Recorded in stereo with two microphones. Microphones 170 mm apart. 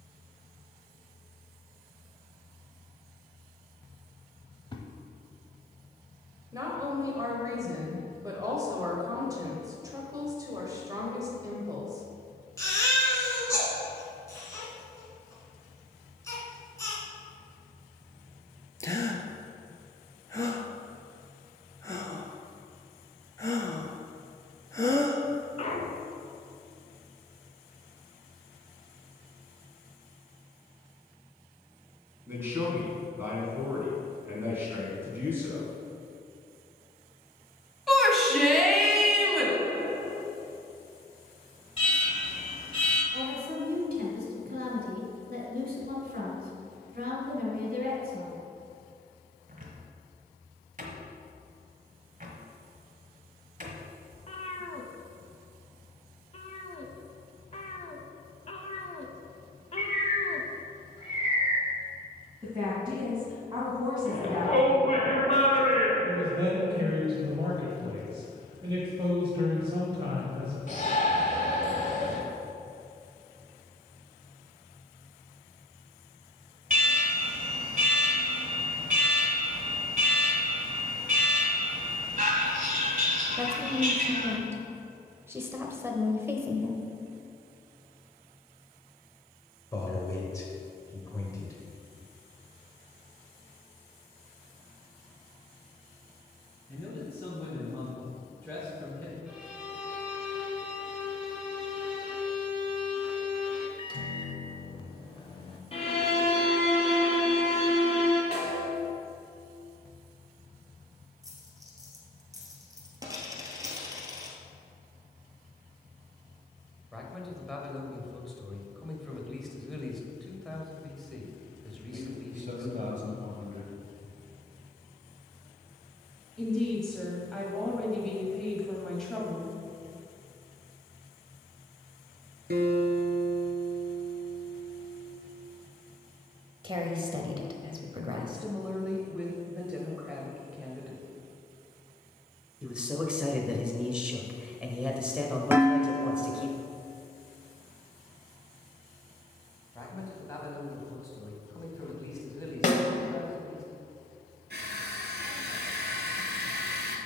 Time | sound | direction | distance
4.7 | a thud | 30° left (ahead or behind) | 0.7 m
6.5 | a woman speaking | 20° right (ahead or behind) | 1.5 m
12.6 | a baby crying | 15° left (ahead or behind) | 2 m
18.8 | a gasp | 20° left (ahead or behind) | 0.8 m
25.6 | a clunk | 40° left (ahead or behind) | 0.8 m
32.3 | a man speaking | 15° right (ahead or behind) | 3 m
37.9 | a shout | centre (ahead or behind) | 1.9 m
41.8 | an alarm | 30° left (ahead or behind) | 2.5 m
43.1 | a woman speaking | 60° right (ahead or behind) | 2 m
49.5 | a cupboard door | 50° right (ahead or behind) | 1.2 m
54.1 | a cat meowing | 40° left (ahead or behind) | 0.7 m
59.8 | a bird | 25° left (ahead or behind) | 2.5 m
62.4 | a woman speaking | 25° right (ahead or behind) | 1.8 m
64.0 | a shout | 35° left (ahead or behind) | 2.5 m
66.0 | a man speaking | 30° right (ahead or behind) | 1.2 m
70.7 | a shout | 45° left (ahead or behind) | 1.7 m
76.7 | an alarm | 50° right (ahead or behind) | 1.2 m
83.4 | a woman speaking | 15° right (ahead or behind) | 0.9 m
89.7 | a man speaking | 20° left (ahead or behind) | 1.3 m
96.7 | a man speaking | 10° left (ahead or behind) | 2.5 m
99.3 | a violin | 5° right (ahead or behind) | 1.4 m
103.8 | a microwave | 30° left (ahead or behind) | 0.8 m
105.7 | a violin | 35° left (ahead or behind) | 1.8 m
108.3 | a snare drum | 40° left (ahead or behind) | 1.3 m
111.2 | a dropped coin | 20° right (ahead or behind) | 1.5 m
116.9 | a man speaking | centre (ahead or behind) | 1.2 m
121.9 | a man speaking | 50° right (ahead or behind) | 1.5 m
126.4 | a woman speaking | 5° left (ahead or behind) | 1.3 m
132.5 | a guitar | 65° right (ahead or behind) | 1.1 m
136.6 | a woman speaking | 30° right (ahead or behind) | 1.0 m
138.3 | a woman speaking | 10° right (ahead or behind) | 1.0 m
142.6 | a man speaking | 5° right (ahead or behind) | 0.9 m
145.5 | dishes clattering | 15° right (ahead or behind) | 1.1 m
149.8 | a man speaking | 20° left (ahead or behind) | 1.7 m
152.6 | a snare drum | 45° left (ahead or behind) | 1.0 m
154.5 | crushing | 85° right | 1.0 m